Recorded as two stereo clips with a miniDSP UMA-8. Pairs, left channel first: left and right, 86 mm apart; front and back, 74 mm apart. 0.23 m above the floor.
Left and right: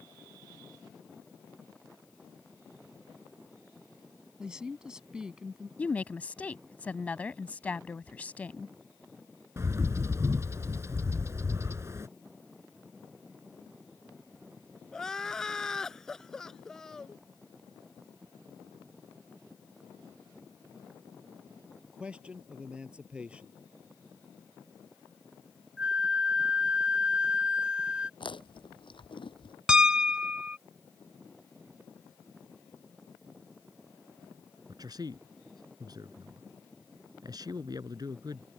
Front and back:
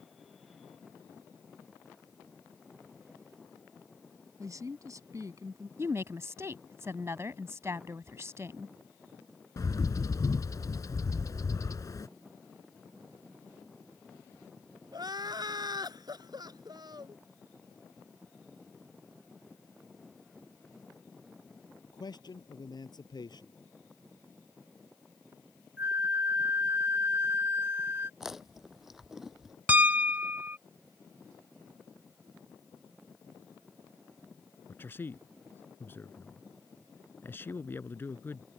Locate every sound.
4.4 s a woman speaking: 170° right
5.8 s a woman speaking: 155° left
9.6 s a bird: 35° right
14.9 s crying: 175° left
21.8 s a man speaking: 15° right
25.8 s a flute: 160° right
28.2 s chewing: 95° left
29.7 s a piano: 155° right
34.7 s a man speaking: 60° right